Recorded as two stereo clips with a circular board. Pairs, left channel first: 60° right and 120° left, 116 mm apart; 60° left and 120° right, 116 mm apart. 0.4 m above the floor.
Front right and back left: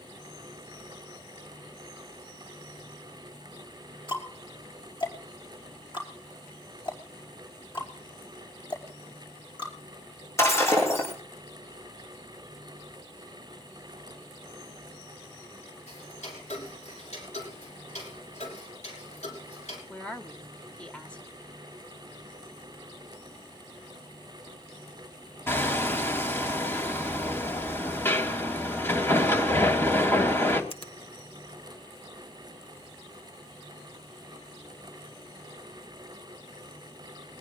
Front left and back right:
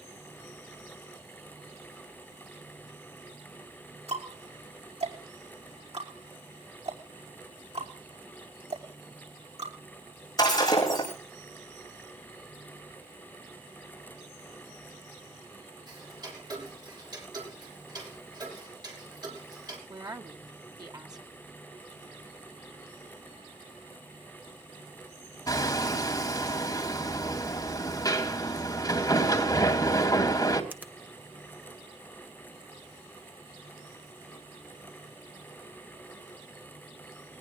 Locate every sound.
4.1 s ticking: 105° right, 5 m
10.4 s breaking glass: 5° left, 7 m
15.9 s ticking: 70° right, 5.5 m
19.9 s a woman speaking: 130° right, 1.0 m
25.5 s hammering: 10° left, 2.5 m
30.7 s a finger snap: 50° right, 1.4 m